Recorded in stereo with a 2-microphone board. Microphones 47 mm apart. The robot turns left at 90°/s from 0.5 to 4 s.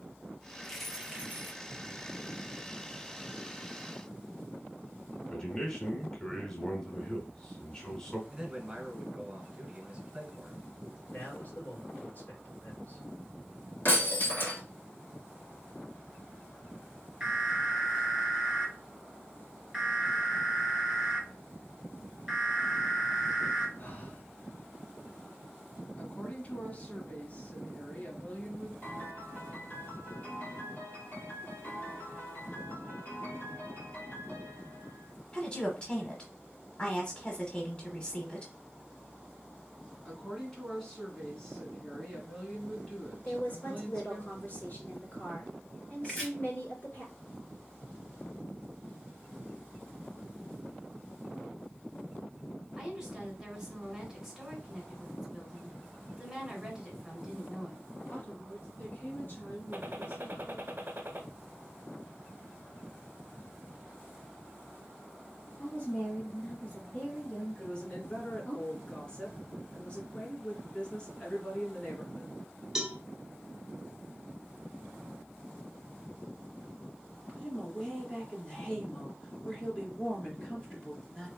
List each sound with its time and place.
0.6 s keys jangling: 15° left, 1.2 m; by 1.6 s 75° right, 1.2 m
5.3 s a man speaking: 15° left (ahead or behind), 1.1 m
8.3 s a man speaking: 20° right (ahead or behind), 1.8 m
11.1 s a man speaking: 35° left (ahead or behind), 3 m
13.8 s breaking glass: 45° left (ahead or behind), 2.5 m
17.2 s an alarm: 10° right (ahead or behind), 1.6 m
23.8 s breathing: 40° left (ahead or behind), 1.2 m
26.0 s a woman speaking: 30° left (ahead or behind), 1.5 m
28.8 s a piano: 35° left (ahead or behind), 2.5 m
35.3 s a woman speaking: 25° left (ahead or behind), 1.1 m
40.0 s a woman speaking: 10° left (ahead or behind), 2.5 m
43.2 s a woman speaking: 40° left (ahead or behind), 3 m
46.0 s chopping: 15° left (ahead or behind), 2.5 m
52.8 s a woman speaking: 5° right (ahead or behind), 2.5 m
58.1 s a woman speaking: 45° left (ahead or behind), 2 m
59.7 s a gunshot: 50° right (ahead or behind), 0.9 m
65.6 s a woman speaking: 35° left (ahead or behind), 1.8 m
67.6 s a woman speaking: 20° left (ahead or behind), 2 m
72.8 s a cowbell: 10° right (ahead or behind), 1.0 m
77.1 s a woman speaking: 15° left (ahead or behind), 2.5 m